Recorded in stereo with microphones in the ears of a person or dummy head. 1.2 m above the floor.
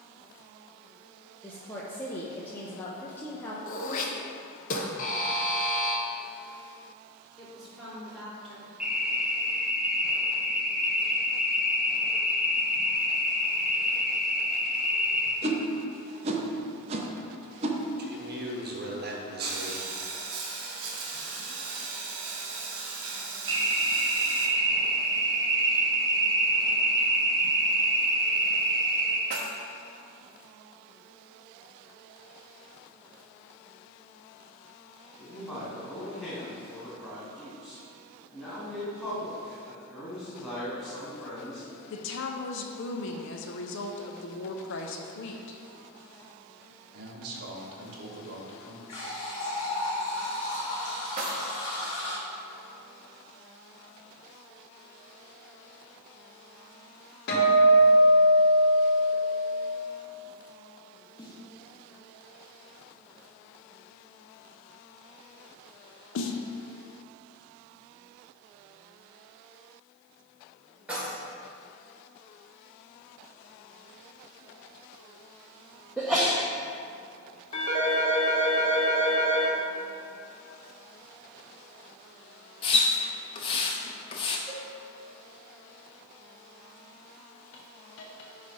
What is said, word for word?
This port city contains about fifteen thousand... It was from the doctor. The town was booming as a result of the war price of wheat. And stopped and told about the country.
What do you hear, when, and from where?
1.4 s a woman speaking: 10° left (ahead or behind), 0.8 m
3.7 s throat clearing: 45° left (ahead or behind), 1.0 m
5.0 s a buzzer: 45° left (ahead or behind), 0.9 m
7.4 s a woman speaking: centre (ahead or behind), 3 m
8.8 s an alarm: centre (ahead or behind), 1.4 m
15.4 s a whoosh: 35° right (ahead or behind), 0.8 m
18.0 s a man speaking: 50° right (ahead or behind), 0.9 m
19.4 s breathing: 70° right (ahead or behind), 1.6 m
23.5 s an alarm: 25° right (ahead or behind), 0.8 m
29.3 s keys jangling: 60° right (ahead or behind), 0.8 m
35.2 s a man speaking: 10° left (ahead or behind), 2.5 m
41.9 s a woman speaking: 65° left (ahead or behind), 0.8 m
46.9 s a man speaking: 55° right (ahead or behind), 1.3 m
48.9 s a running tap: 40° left (ahead or behind), 3 m
51.2 s keys jangling: 40° right (ahead or behind), 1.3 m
57.3 s a guitar: 60° left (ahead or behind), 1.7 m
61.2 s a snare drum: 25° left (ahead or behind), 1.1 m
66.2 s a snare drum: 65° left (ahead or behind), 0.6 m
70.9 s keys jangling: 5° right (ahead or behind), 2.5 m
76.0 s a sneeze: centre (ahead or behind), 0.7 m
77.5 s a phone ringing: 35° left (ahead or behind), 1.8 m
82.6 s a splash: 35° left (ahead or behind), 0.8 m
84.5 s a cowbell: 30° right (ahead or behind), 2.5 m
87.5 s a hiss: 65° left (ahead or behind), 0.9 m